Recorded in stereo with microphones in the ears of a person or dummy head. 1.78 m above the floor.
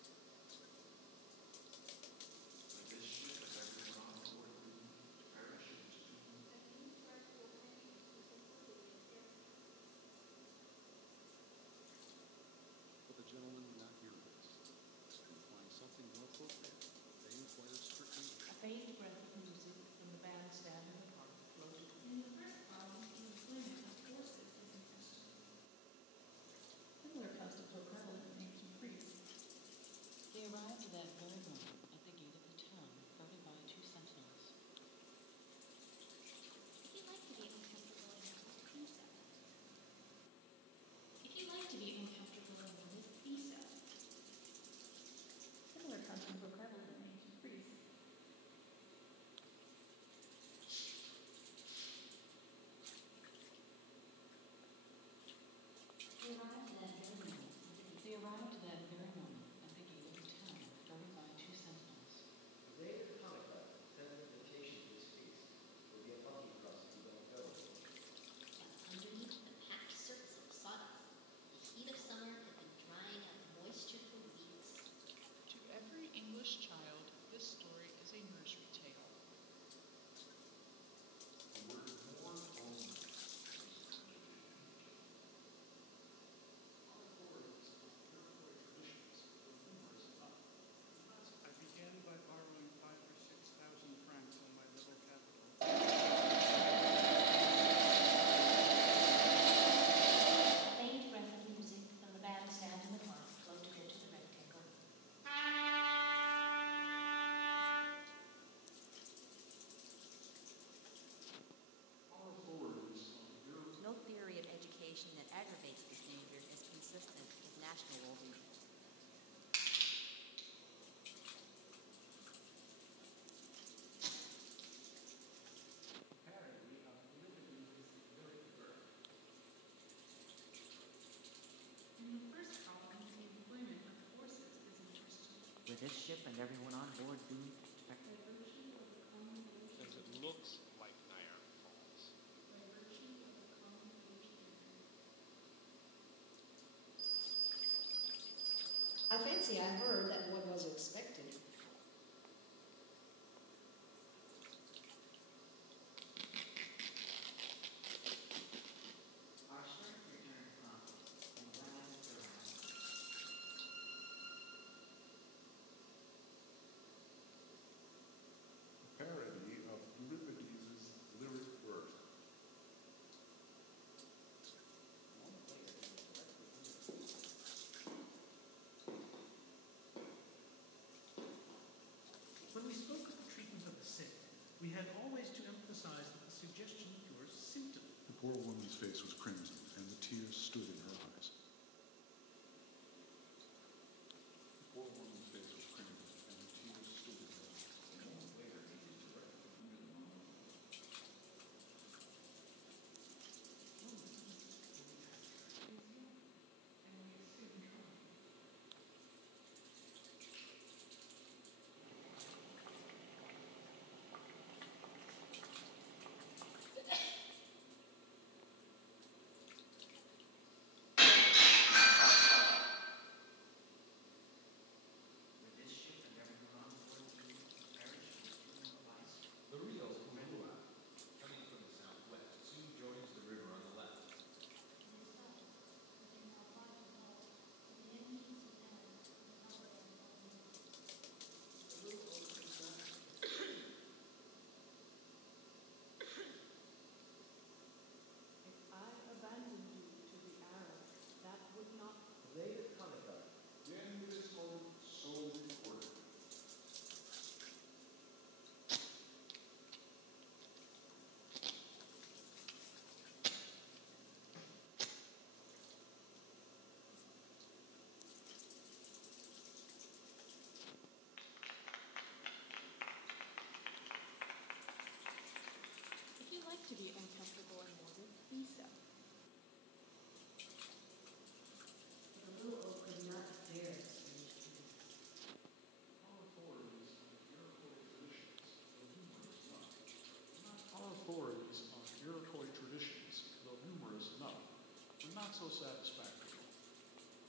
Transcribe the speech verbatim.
But the gentleman would not hear of this, and to find something more appropriate, they inquired strictly. A faint breath of music from the bandstand in the park floated. In the first province, the employment of horses is interesting. Similar customs were prevalent in ancient Greece. They arrived that very morning at the gate of the town, guarded by two sentinels. If you'd like to be uncomfortable enough with pizza. If you'd like to be uncomfortable enough with pizza. Similar customs were prevalent in ancient Greece. They arrived that very morning. They arrived that very morning at the gate of the town, guarded by two sentinels. The day that Hanukkah sends an invitation to this feast will be unlucky for us if we don't go. But underneath the packed surface of sawdust, the heat of summer had been drying up moisture for weeks. To every English child, this story is a nursery tale. The word more only. I began by borrowing five or six thousand francs on my little capital. A faint breath of music from the bandstand in the park floated into the rectangle. Our forwarders on Europe. No theory of education that aggravates this danger is consistent with national well-being. Apparently, our political is very diverse. In the first column, the employment of horses is interesting. With this ship and everyone on board doomed to by virtue of the common because it looks like Niagara Falls. By virtue of the common I fancy I heard that what was expected. Our strength returned promptly, and glad surrounded. A parody of Euripides' lyric verse. One player is directly under the When we spoke of the treatment of the sick, we had always to emphasize that the suggestion cures symptoms. The poor woman's face was crimson, and the tears stood in her eyes. The poor woman's face was crimson, and the tears stood in her eyes. The only player is directly under the moon. Woman, when we asked her, is young, and we assume trying. This ship and everyone on board doomed to perish in the tomb of ice. The Rio Purua, coming from the southwest, soon joins the river on the left. It is so, but they now fly to halt, with the engines at hand and power air falling in. The little oak does not If I abandoned you to the Arabs, that would not. The day of Hanukkah. The end of this moment, so recorded. If you like to be uncomfortable and morbid, be so. But the little oak could not bear the strange dream. Our authorities on Iroquois traditions, though numerous enough, were not our authorities on Iroquois traditions, though numerous enough, were not so satisfactory.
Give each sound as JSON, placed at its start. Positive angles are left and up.
{"t": 2.7, "sound": "a man speaking", "side_deg": -75, "distance_m": 2.5}
{"t": 6.5, "sound": "a woman speaking", "side_deg": 20, "distance_m": 5.0}
{"t": 13.1, "sound": "a man speaking", "side_deg": -40, "distance_m": 0.8}
{"t": 18.5, "sound": "a woman speaking", "side_deg": -55, "distance_m": 1.4}
{"t": 22.0, "sound": "a woman speaking", "side_deg": 55, "distance_m": 3.0}
{"t": 27.0, "sound": "a woman speaking", "side_deg": 20, "distance_m": 3.0}
{"t": 30.3, "sound": "a woman speaking", "side_deg": 35, "distance_m": 0.9}
{"t": 36.8, "sound": "a woman speaking", "side_deg": -30, "distance_m": 0.8}
{"t": 41.2, "sound": "a woman speaking", "side_deg": 70, "distance_m": 2.5}
{"t": 45.8, "sound": "a woman speaking", "side_deg": 20, "distance_m": 1.1}
{"t": 50.6, "sound": "a whoosh", "side_deg": 25, "distance_m": 5.5}
{"t": 56.2, "sound": "a woman speaking", "side_deg": 85, "distance_m": 5.0}
{"t": 58.0, "sound": "a woman speaking", "side_deg": 10, "distance_m": 2.5}
{"t": 62.7, "sound": "a man speaking", "side_deg": 45, "distance_m": 1.7}
{"t": 68.6, "sound": "a woman speaking", "side_deg": 30, "distance_m": 2.5}
{"t": 75.5, "sound": "a woman speaking", "side_deg": -50, "distance_m": 1.0}
{"t": 81.5, "sound": "a man speaking", "side_deg": 30, "distance_m": 5.0}
{"t": 86.8, "sound": "a man speaking", "side_deg": 25, "distance_m": 5.5}
{"t": 91.4, "sound": "a man speaking", "side_deg": 50, "distance_m": 0.8}
{"t": 95.6, "sound": "a drill", "side_deg": -40, "distance_m": 2.5}
{"t": 100.7, "sound": "a woman speaking", "side_deg": -10, "distance_m": 4.0}
{"t": 105.2, "sound": "a trumpet", "side_deg": -70, "distance_m": 3.0}
{"t": 112.1, "sound": "a man speaking", "side_deg": -25, "distance_m": 3.5}
{"t": 113.8, "sound": "a woman speaking", "side_deg": -65, "distance_m": 0.7}
{"t": 119.5, "sound": "crushing", "side_deg": -15, "distance_m": 1.9}
{"t": 124.0, "sound": "tape being pulled", "side_deg": -50, "distance_m": 1.8}
{"t": 126.1, "sound": "a man speaking", "side_deg": -15, "distance_m": 3.0}
{"t": 132.0, "sound": "a woman speaking", "side_deg": -65, "distance_m": 2.0}
{"t": 135.7, "sound": "a man speaking", "side_deg": -60, "distance_m": 0.6}
{"t": 138.1, "sound": "a woman speaking", "side_deg": -75, "distance_m": 2.5}
{"t": 139.8, "sound": "a man speaking", "side_deg": 25, "distance_m": 0.5}
{"t": 142.5, "sound": "a woman speaking", "side_deg": -70, "distance_m": 2.5}
{"t": 147.0, "sound": "an alarm clock", "side_deg": -5, "distance_m": 1.8}
{"t": 149.1, "sound": "a woman speaking", "side_deg": 30, "distance_m": 1.6}
{"t": 156.0, "sound": "tearing paper", "side_deg": -35, "distance_m": 0.5}
{"t": 159.5, "sound": "a man speaking", "side_deg": 30, "distance_m": 3.5}
{"t": 162.6, "sound": "a violin", "side_deg": 5, "distance_m": 2.5}
{"t": 168.8, "sound": "a man speaking", "side_deg": 40, "distance_m": 1.0}
{"t": 175.1, "sound": "a man speaking", "side_deg": 25, "distance_m": 1.4}
{"t": 176.9, "sound": "footsteps", "side_deg": 10, "distance_m": 4.5}
{"t": 182.5, "sound": "a man speaking", "side_deg": 60, "distance_m": 1.2}
{"t": 188.1, "sound": "a man speaking", "side_deg": 85, "distance_m": 0.7}
{"t": 194.6, "sound": "a man speaking", "side_deg": 15, "distance_m": 1.7}
{"t": 197.9, "sound": "a man speaking", "side_deg": 55, "distance_m": 3.0}
{"t": 203.8, "sound": "a woman speaking", "side_deg": -50, "distance_m": 2.0}
{"t": 210.3, "sound": "a finger snap", "side_deg": 75, "distance_m": 5.5}
{"t": 211.8, "sound": "boiling", "side_deg": -50, "distance_m": 0.7}
{"t": 216.8, "sound": "a sneeze", "side_deg": 20, "distance_m": 1.8}
{"t": 221.0, "sound": "breaking glass", "side_deg": 70, "distance_m": 5.0}
{"t": 225.4, "sound": "a man speaking", "side_deg": 60, "distance_m": 3.0}
{"t": 229.5, "sound": "a man speaking", "side_deg": -25, "distance_m": 2.0}
{"t": 234.8, "sound": "a woman speaking", "side_deg": -70, "distance_m": 2.5}
{"t": 241.6, "sound": "a woman speaking", "side_deg": 10, "distance_m": 2.5}
{"t": 243.2, "sound": "a cough", "side_deg": -50, "distance_m": 1.6}
{"t": 246.0, "sound": "a cough", "side_deg": -65, "distance_m": 0.8}
{"t": 248.4, "sound": "a woman speaking", "side_deg": -15, "distance_m": 1.0}
{"t": 252.2, "sound": "a man speaking", "side_deg": -15, "distance_m": 1.2}
{"t": 253.6, "sound": "a man speaking", "side_deg": -25, "distance_m": 4.0}
{"t": 258.7, "sound": "tape being pulled", "side_deg": -35, "distance_m": 0.6}
{"t": 264.4, "sound": "a snare drum", "side_deg": 60, "distance_m": 0.8}
{"t": 271.2, "sound": "a clap", "side_deg": 45, "distance_m": 0.7}
{"t": 276.2, "sound": "a woman speaking", "side_deg": 20, "distance_m": 0.6}
{"t": 282.1, "sound": "a woman speaking", "side_deg": -80, "distance_m": 3.5}
{"t": 286.0, "sound": "a man speaking", "side_deg": 25, "distance_m": 3.0}
{"t": 290.7, "sound": "a man speaking", "side_deg": 25, "distance_m": 1.4}